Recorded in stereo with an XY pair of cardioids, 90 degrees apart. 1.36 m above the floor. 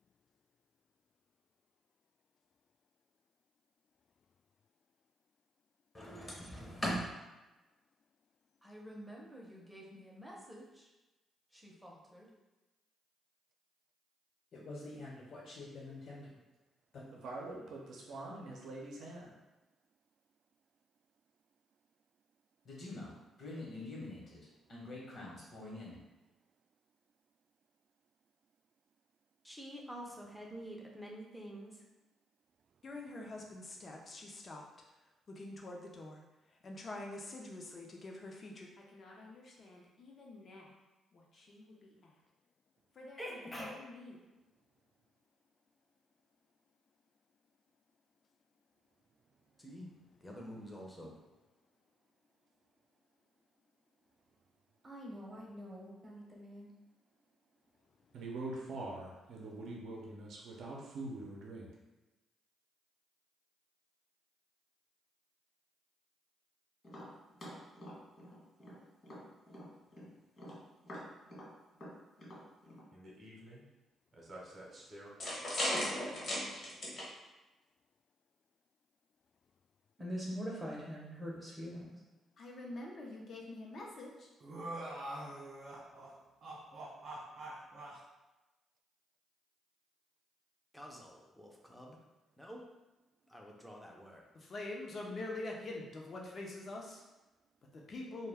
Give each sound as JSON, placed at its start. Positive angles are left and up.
{"t": 6.0, "sound": "a sliding door", "azimuth_deg": 20, "distance_m": 0.7}
{"t": 8.6, "sound": "a woman speaking", "azimuth_deg": -5, "distance_m": 0.7}
{"t": 14.5, "sound": "a man speaking", "azimuth_deg": 60, "distance_m": 1.0}
{"t": 17.1, "sound": "a man speaking", "azimuth_deg": -70, "distance_m": 0.6}
{"t": 22.6, "sound": "a man speaking", "azimuth_deg": 50, "distance_m": 1.0}
{"t": 29.4, "sound": "a woman speaking", "azimuth_deg": 0, "distance_m": 0.6}
{"t": 32.8, "sound": "a woman speaking", "azimuth_deg": 40, "distance_m": 0.5}
{"t": 38.8, "sound": "a woman speaking", "azimuth_deg": 55, "distance_m": 0.6}
{"t": 43.2, "sound": "a sneeze", "azimuth_deg": 10, "distance_m": 0.7}
{"t": 49.6, "sound": "a man speaking", "azimuth_deg": 10, "distance_m": 0.6}
{"t": 54.8, "sound": "a woman speaking", "azimuth_deg": -30, "distance_m": 0.8}
{"t": 58.1, "sound": "a man speaking", "azimuth_deg": -70, "distance_m": 0.6}
{"t": 66.8, "sound": "tapping", "azimuth_deg": 50, "distance_m": 1.2}
{"t": 72.9, "sound": "a man speaking", "azimuth_deg": -30, "distance_m": 0.8}
{"t": 75.2, "sound": "a rattle", "azimuth_deg": 55, "distance_m": 1.1}
{"t": 80.0, "sound": "a woman speaking", "azimuth_deg": -15, "distance_m": 0.7}
{"t": 82.4, "sound": "a woman speaking", "azimuth_deg": 60, "distance_m": 0.6}
{"t": 84.4, "sound": "laughter", "azimuth_deg": -55, "distance_m": 0.9}
{"t": 90.7, "sound": "a man speaking", "azimuth_deg": 5, "distance_m": 0.5}
{"t": 94.3, "sound": "a man speaking", "azimuth_deg": 45, "distance_m": 0.6}